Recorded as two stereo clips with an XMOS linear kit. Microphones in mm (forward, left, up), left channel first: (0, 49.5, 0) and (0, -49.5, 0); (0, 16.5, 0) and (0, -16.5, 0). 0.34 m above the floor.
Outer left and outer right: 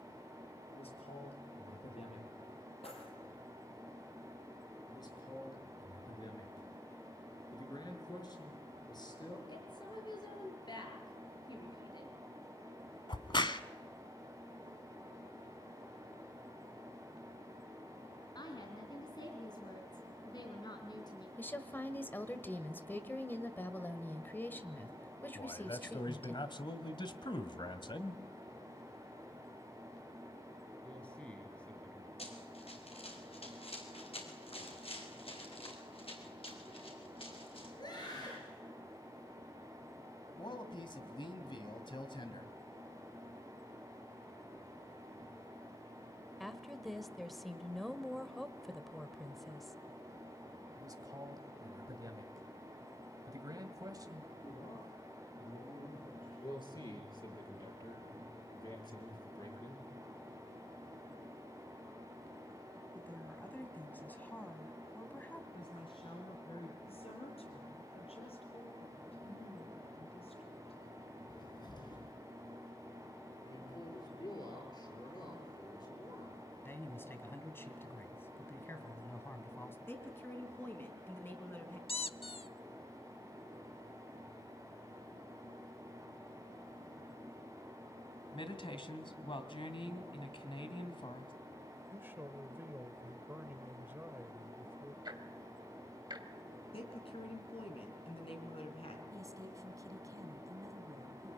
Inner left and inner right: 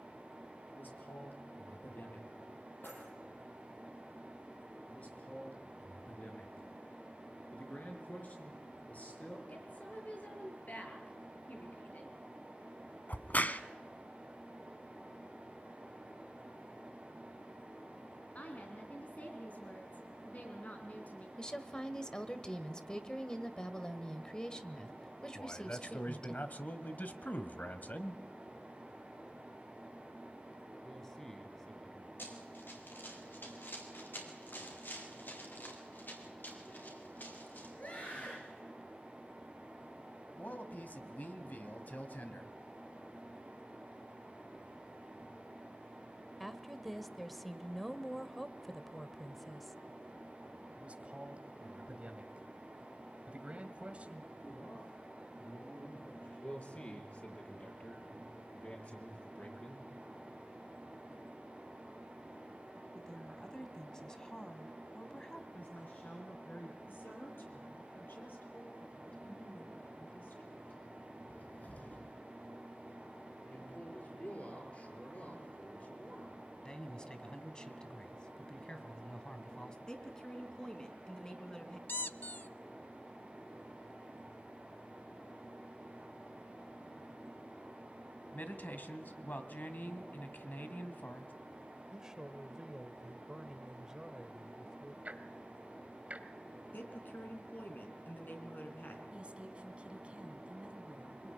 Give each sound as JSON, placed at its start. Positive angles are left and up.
{"t": 0.7, "sound": "a man speaking", "side_deg": 80, "distance_m": 6.5}
{"t": 2.8, "sound": "keys jangling", "side_deg": 80, "distance_m": 6.5}
{"t": 4.9, "sound": "a man speaking", "side_deg": 45, "distance_m": 6.0}
{"t": 9.5, "sound": "a woman speaking", "side_deg": 50, "distance_m": 6.0}
{"t": 13.1, "sound": "a crack", "side_deg": 55, "distance_m": 1.1}
{"t": 18.4, "sound": "a woman speaking", "side_deg": 45, "distance_m": 3.0}
{"t": 21.4, "sound": "a woman speaking", "side_deg": 20, "distance_m": 1.5}
{"t": 25.4, "sound": "a man speaking", "side_deg": 55, "distance_m": 1.5}
{"t": 30.8, "sound": "a man speaking", "side_deg": 10, "distance_m": 4.0}
{"t": 32.2, "sound": "running footsteps", "side_deg": 80, "distance_m": 6.5}
{"t": 37.8, "sound": "a scream", "side_deg": 45, "distance_m": 6.0}
{"t": 40.4, "sound": "a man speaking", "side_deg": 55, "distance_m": 2.0}
{"t": 46.4, "sound": "a woman speaking", "side_deg": 0, "distance_m": 1.0}
{"t": 50.8, "sound": "a man speaking", "side_deg": -40, "distance_m": 2.5}
{"t": 54.4, "sound": "a man speaking", "side_deg": 65, "distance_m": 8.0}
{"t": 56.4, "sound": "a man speaking", "side_deg": 45, "distance_m": 5.5}
{"t": 63.0, "sound": "a woman speaking", "side_deg": 20, "distance_m": 2.0}
{"t": 65.5, "sound": "a woman speaking", "side_deg": 60, "distance_m": 3.5}
{"t": 66.8, "sound": "a woman speaking", "side_deg": 75, "distance_m": 7.0}
{"t": 71.3, "sound": "a cupboard door", "side_deg": 50, "distance_m": 3.5}
{"t": 73.4, "sound": "a man speaking", "side_deg": 45, "distance_m": 7.5}
{"t": 76.6, "sound": "a man speaking", "side_deg": 25, "distance_m": 2.0}
{"t": 79.9, "sound": "a woman speaking", "side_deg": 25, "distance_m": 3.5}
{"t": 81.9, "sound": "a squeak", "side_deg": 70, "distance_m": 0.5}
{"t": 88.3, "sound": "a woman speaking", "side_deg": 60, "distance_m": 2.0}
{"t": 91.9, "sound": "a man speaking", "side_deg": -20, "distance_m": 0.9}
{"t": 95.0, "sound": "ticking", "side_deg": -45, "distance_m": 1.6}
{"t": 96.7, "sound": "a woman speaking", "side_deg": 70, "distance_m": 4.0}
{"t": 99.1, "sound": "a woman speaking", "side_deg": -35, "distance_m": 2.5}